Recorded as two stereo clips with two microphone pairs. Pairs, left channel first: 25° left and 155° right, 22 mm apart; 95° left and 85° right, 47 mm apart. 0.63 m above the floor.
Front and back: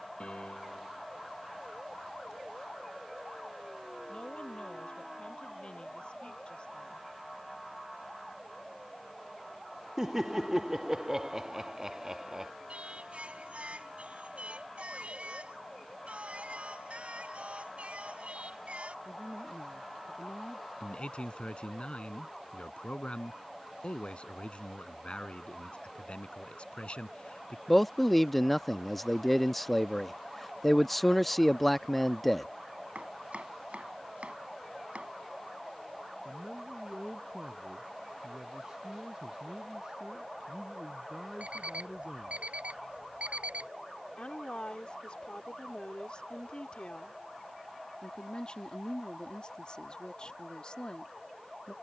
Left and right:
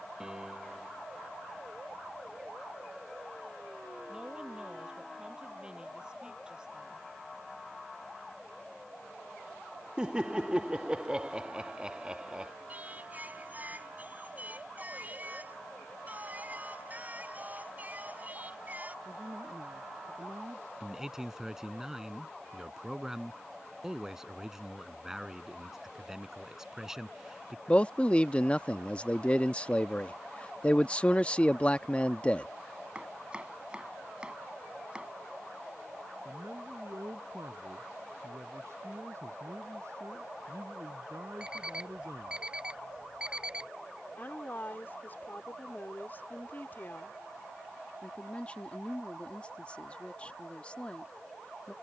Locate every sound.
0.2 s a piano: 5° right
4.1 s a woman speaking: 10° right
10.0 s laughter: 125° right
12.7 s singing: 140° right
19.1 s a woman speaking: 60° right
20.8 s a man speaking: 5° right
27.7 s a man speaking: 100° left
33.0 s chopping: 150° right
36.2 s a man speaking: 100° right
41.4 s an alarm clock: 155° right
44.2 s a woman speaking: 55° left
48.0 s a woman speaking: 40° left